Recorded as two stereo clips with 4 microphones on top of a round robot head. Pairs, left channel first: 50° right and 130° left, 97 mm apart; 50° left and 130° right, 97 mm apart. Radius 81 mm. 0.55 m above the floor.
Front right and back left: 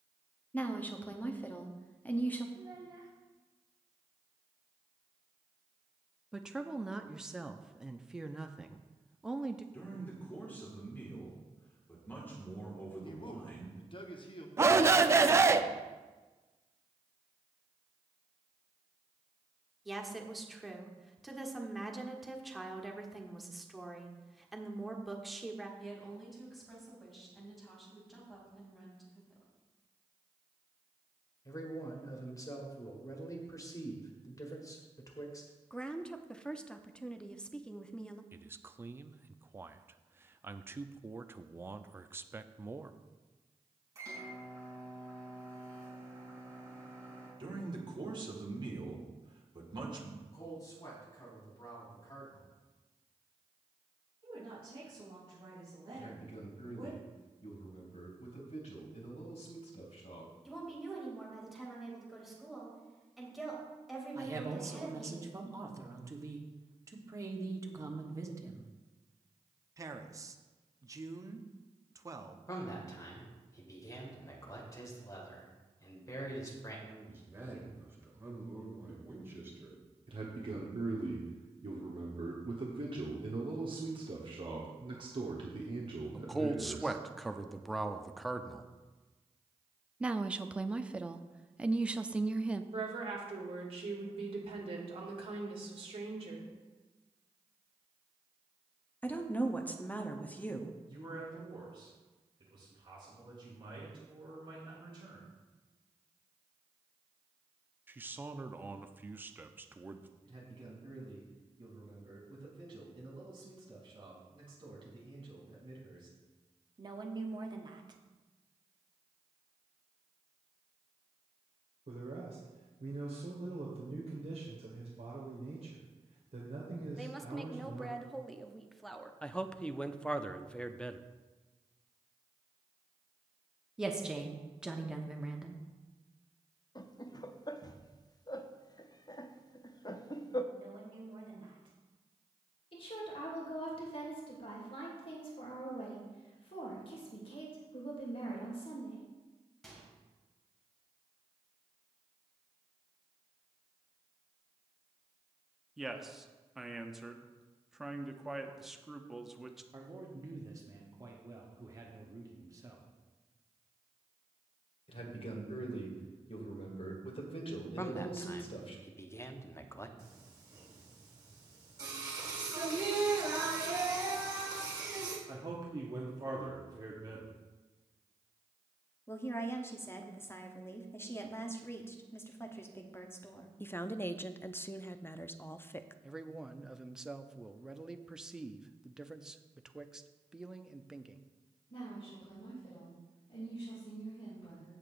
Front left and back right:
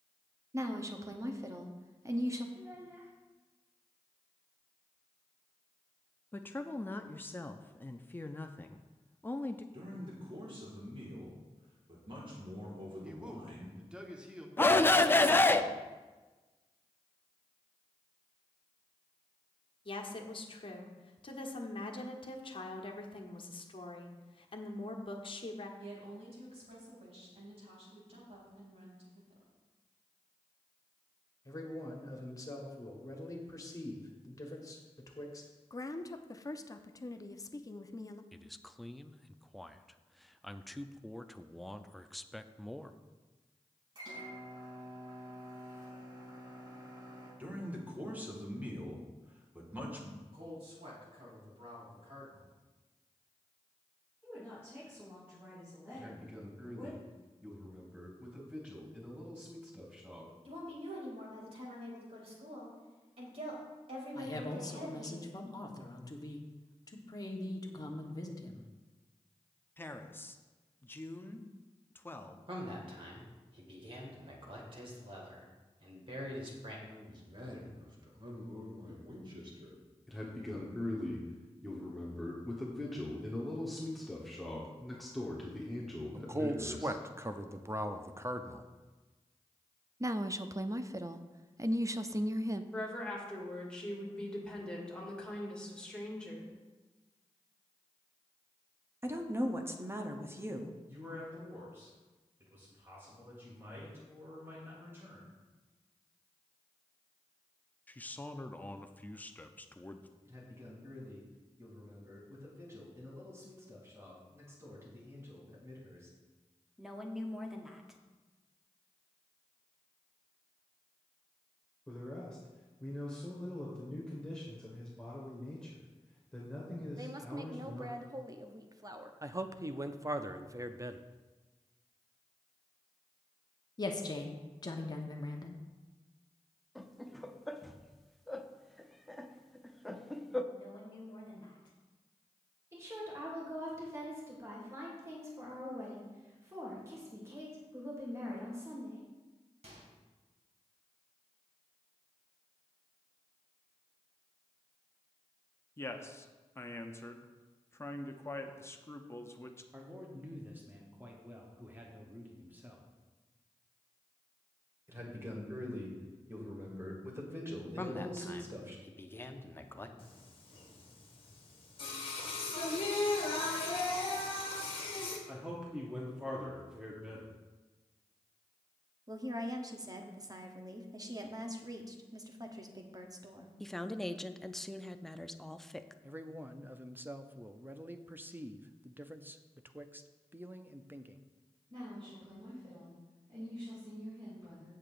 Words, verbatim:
Now I shall play my fiddle, and you shall. But trouble not yourself, and fear nothing. Only do. During the course of the meal, but much more over the He moved. wine. He dug his heels. Yes, it was true. To this imaginative child, everything was a story, and the more books she read. He had only to express a wish, and Natasha would jump up and run to fulfill it. Every one of himself will readily perceive the difference betwixt. Graham took the first opportunity of speaking with me alone. It is clean and quiet. I'm too poor to want or expect more. During the course of the meal, but much cold sweat covered the brow of the cardinal. It would not take so long to write his letter. I begun early. Would? You'll remember, with a vigil in a little sweet stuff shop. You won't be new anymore by the time I'm able to go to school. And Gil, everyone. I have also a message from Arthur unto thee, to pray thee to come and visit him. Paris, June twelfth. From that time, he began to neglect his leather, and buried his brain. Man must have unloaded my Winchester. It had begun early. You'll remember, with a vigil in a little sweet stuff shop next door to the Angel. A cold sweat covered the brow of the cardinal. Now I shall play my fiddle, and you shall sing your hymn. Forever afterward she would be dependent on the kindness of stranger. I don't know what's the matter with you. You were at the wars. It was possible that you might or might not return. She sauntered on a few steps toward the... It had begun early, you'll remember, with a vigil in a little sweet stuff shop next door to the Angel at Midhurst. No one knew more than that. For the rest, we know so little of the new conditions of his bodily nature that nothing is... They must make no bread wholly of wheat flour. I hope he went farther and fared better. Yes, Jane. Jotting down the memorandum. I will go off to Venice to buy fine things for our wedding. For, kiss me, Kate, we will be married on Sunday. Yes, I answered, trying to quiet the scruples which... Our Lord knew this man quite well, who had no root in himself. It had begun early, you'll remember, with a vigil. From that time, stuff. He began to neglect... I hope he went farther and fared better. Well, here I am, she said, with a sigh of relief, as she at last reached Mister Fletcher's Big Bird store. He found an agent and soon had matters all fixed. Every one of himself will readily perceive the difference betwixt feeling and thinking. Now I shall play my fiddle, and you shall sing your hymn, brother.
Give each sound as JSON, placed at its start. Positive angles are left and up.
{"t": 0.5, "sound": "a woman speaking", "azimuth_deg": -105, "distance_m": 1.2}
{"t": 2.5, "sound": "a child speaking", "azimuth_deg": 170, "distance_m": 1.5}
{"t": 6.3, "sound": "a woman speaking", "azimuth_deg": 60, "distance_m": 0.6}
{"t": 9.7, "sound": "a man speaking", "azimuth_deg": -115, "distance_m": 2.5}
{"t": 13.0, "sound": "a man speaking", "azimuth_deg": -50, "distance_m": 1.2}
{"t": 14.6, "sound": "a shout", "azimuth_deg": 100, "distance_m": 0.7}
{"t": 19.9, "sound": "a woman speaking", "azimuth_deg": 40, "distance_m": 1.4}
{"t": 25.8, "sound": "a woman speaking", "azimuth_deg": -135, "distance_m": 4.0}
{"t": 31.4, "sound": "a man speaking", "azimuth_deg": 0, "distance_m": 1.5}
{"t": 35.7, "sound": "a woman speaking", "azimuth_deg": 25, "distance_m": 0.8}
{"t": 38.3, "sound": "a man speaking", "azimuth_deg": 140, "distance_m": 0.6}
{"t": 44.0, "sound": "a microwave", "azimuth_deg": -170, "distance_m": 4.5}
{"t": 47.4, "sound": "a man speaking", "azimuth_deg": 160, "distance_m": 2.0}
{"t": 50.2, "sound": "a man speaking", "azimuth_deg": -105, "distance_m": 4.5}
{"t": 54.2, "sound": "a woman speaking", "azimuth_deg": 160, "distance_m": 4.5}
{"t": 55.9, "sound": "a man speaking", "azimuth_deg": -55, "distance_m": 3.5}
{"t": 60.5, "sound": "a woman speaking", "azimuth_deg": -140, "distance_m": 3.5}
{"t": 64.2, "sound": "a man speaking", "azimuth_deg": 85, "distance_m": 1.5}
{"t": 69.8, "sound": "a man speaking", "azimuth_deg": 105, "distance_m": 1.0}
{"t": 72.5, "sound": "a man speaking", "azimuth_deg": -105, "distance_m": 2.5}
{"t": 76.9, "sound": "a man speaking", "azimuth_deg": -165, "distance_m": 3.0}
{"t": 80.1, "sound": "a man speaking", "azimuth_deg": 140, "distance_m": 1.6}
{"t": 86.1, "sound": "a man speaking", "azimuth_deg": -135, "distance_m": 0.7}
{"t": 90.0, "sound": "a woman speaking", "azimuth_deg": -155, "distance_m": 0.7}
{"t": 92.7, "sound": "a woman speaking", "azimuth_deg": 130, "distance_m": 3.0}
{"t": 99.0, "sound": "a woman speaking", "azimuth_deg": -105, "distance_m": 1.2}
{"t": 100.9, "sound": "a man speaking", "azimuth_deg": 165, "distance_m": 3.5}
{"t": 107.9, "sound": "a man speaking", "azimuth_deg": 95, "distance_m": 0.7}
{"t": 110.2, "sound": "a man speaking", "azimuth_deg": 170, "distance_m": 4.5}
{"t": 116.8, "sound": "a woman speaking", "azimuth_deg": 145, "distance_m": 1.2}
{"t": 121.9, "sound": "a man speaking", "azimuth_deg": 130, "distance_m": 2.0}
{"t": 127.0, "sound": "a woman speaking", "azimuth_deg": -135, "distance_m": 0.9}
{"t": 129.2, "sound": "a man speaking", "azimuth_deg": -120, "distance_m": 0.7}
{"t": 133.8, "sound": "a woman speaking", "azimuth_deg": 50, "distance_m": 1.0}
{"t": 136.8, "sound": "laughter", "azimuth_deg": -40, "distance_m": 0.9}
{"t": 140.5, "sound": "a woman speaking", "azimuth_deg": 95, "distance_m": 3.0}
{"t": 142.7, "sound": "a woman speaking", "azimuth_deg": -70, "distance_m": 2.5}
{"t": 149.6, "sound": "a microwave", "azimuth_deg": -135, "distance_m": 3.0}
{"t": 155.8, "sound": "a man speaking", "azimuth_deg": 50, "distance_m": 1.0}
{"t": 159.7, "sound": "a man speaking", "azimuth_deg": 170, "distance_m": 1.5}
{"t": 164.9, "sound": "a man speaking", "azimuth_deg": -65, "distance_m": 2.0}
{"t": 167.8, "sound": "a man speaking", "azimuth_deg": 0, "distance_m": 0.9}
{"t": 170.0, "sound": "singing", "azimuth_deg": 80, "distance_m": 2.0}
{"t": 175.3, "sound": "a man speaking", "azimuth_deg": 155, "distance_m": 1.6}
{"t": 179.1, "sound": "a woman speaking", "azimuth_deg": -100, "distance_m": 1.3}
{"t": 183.6, "sound": "a woman speaking", "azimuth_deg": -30, "distance_m": 0.6}
{"t": 186.0, "sound": "a man speaking", "azimuth_deg": -155, "distance_m": 0.7}
{"t": 191.7, "sound": "a woman speaking", "azimuth_deg": -90, "distance_m": 5.5}